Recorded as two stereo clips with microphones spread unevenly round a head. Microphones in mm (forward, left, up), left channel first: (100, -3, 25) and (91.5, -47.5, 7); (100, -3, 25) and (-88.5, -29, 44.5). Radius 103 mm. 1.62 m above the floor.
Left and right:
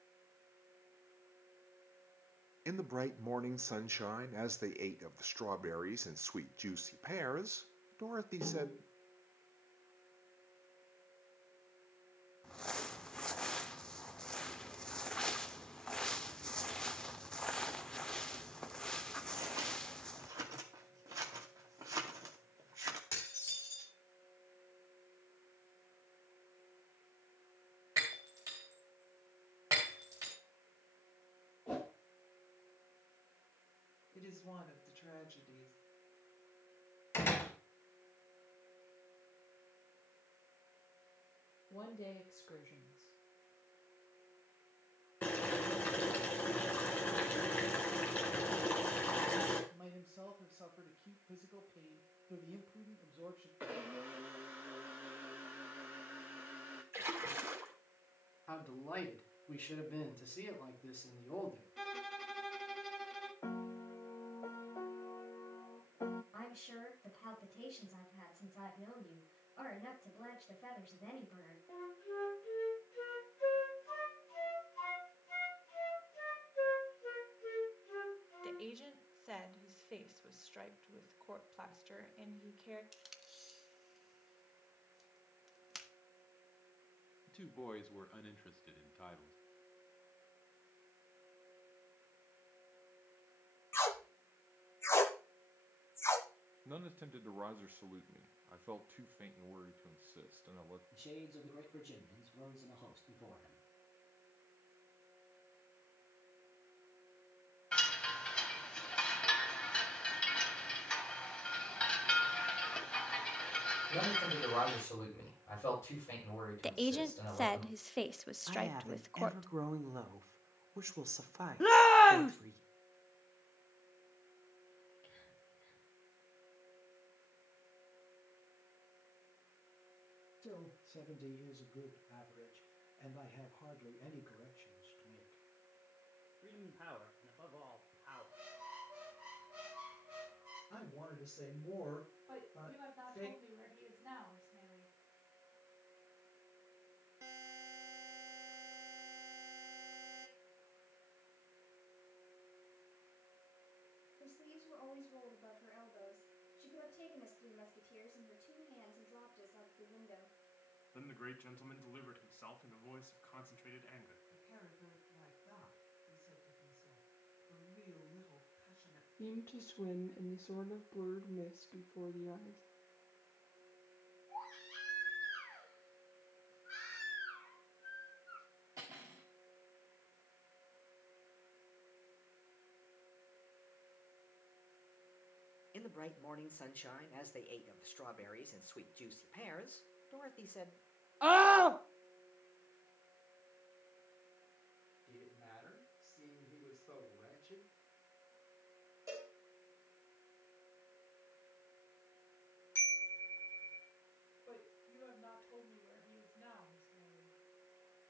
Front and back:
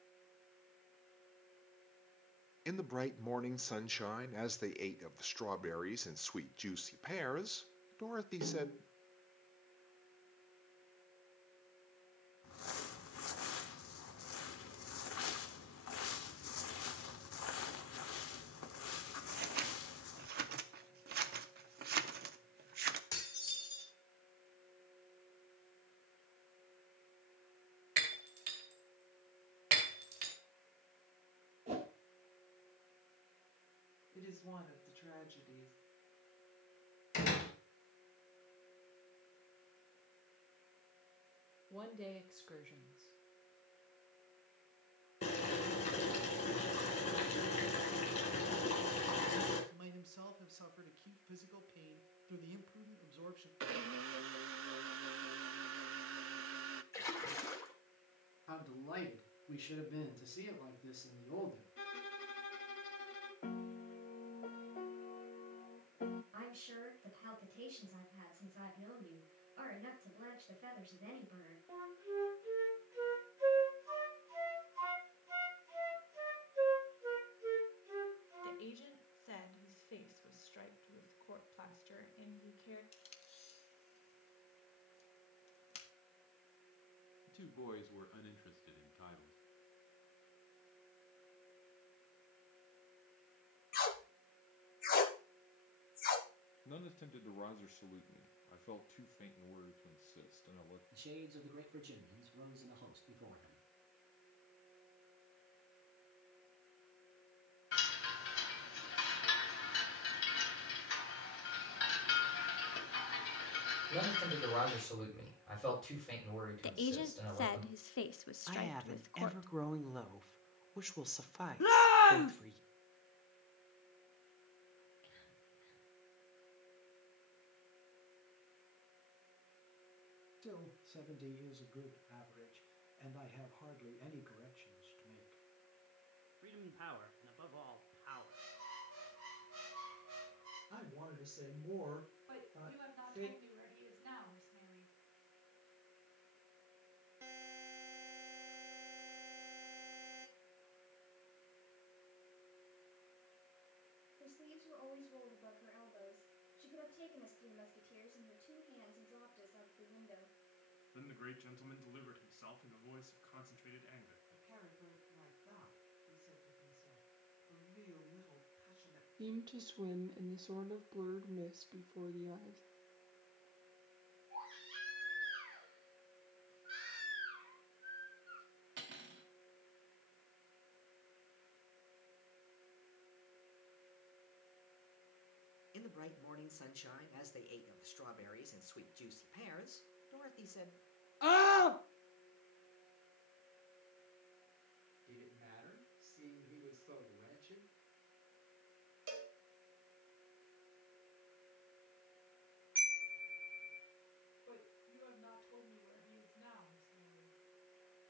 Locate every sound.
2.6 s a man speaking: 80° right, 0.7 m
8.4 s a snare drum: 175° right, 2.5 m
12.4 s crumpling: 5° left, 0.9 m
19.3 s scissors: 140° right, 0.7 m
23.1 s dishes clattering: 80° left, 4 m
28.0 s breaking glass: 140° right, 2.5 m
31.7 s a whoosh: 135° left, 1.4 m
34.1 s a woman speaking: 85° left, 4 m
37.1 s a door slam: 60° left, 5.5 m
41.7 s a woman speaking: 100° left, 1.2 m
45.2 s boiling: 65° left, 3 m
49.7 s a man speaking: 170° right, 1.5 m
53.6 s a blender: 175° left, 0.6 m
56.9 s a splash: 70° right, 1.9 m
58.5 s a man speaking: 35° left, 3.5 m
61.8 s a violin: 15° left, 1.2 m
63.4 s a piano: 60° left, 0.5 m
66.3 s a woman speaking: 135° left, 6.5 m
71.7 s a flute: 115° left, 2 m
78.4 s a woman speaking: 20° right, 1.8 m
82.9 s tape being pulled: 40° left, 0.9 m
87.3 s a man speaking: 25° left, 1.1 m
93.7 s tape being pulled: 50° left, 1.2 m
96.7 s a man speaking: 40° right, 0.7 m
100.9 s a man speaking: 145° left, 3.5 m
107.7 s a chime: 35° left, 2.5 m
113.9 s a man speaking: 100° left, 8 m
116.6 s a woman speaking: 10° right, 0.7 m
118.5 s a woman speaking: 85° right, 1.1 m
121.6 s a shout: 20° left, 0.8 m
124.8 s whispering: 90° left, 4 m
130.4 s a man speaking: 100° left, 2.5 m
136.4 s a man speaking: 175° right, 0.8 m
138.1 s a squeak: 170° right, 5.5 m
140.7 s a woman speaking: 125° left, 5.5 m
142.3 s a woman speaking: straight behind, 4 m
147.2 s a buzzer: 95° right, 1.1 m
154.2 s a woman speaking: 90° left, 7.5 m
160.9 s a man speaking: 35° left, 2.5 m
164.3 s a woman speaking: 105° left, 8.5 m
169.2 s a woman speaking: 120° left, 1.0 m
174.3 s a baby crying: 125° left, 5.5 m
178.8 s cutlery clinking: 160° right, 1.7 m
185.7 s a man speaking: 30° left, 1.4 m
191.2 s a scream: 30° right, 1.0 m
195.1 s a woman speaking: 140° left, 4 m
199.1 s a cowbell: 155° right, 2.5 m
202.8 s a chime: 90° left, 8 m
204.5 s a woman speaking: 55° left, 7 m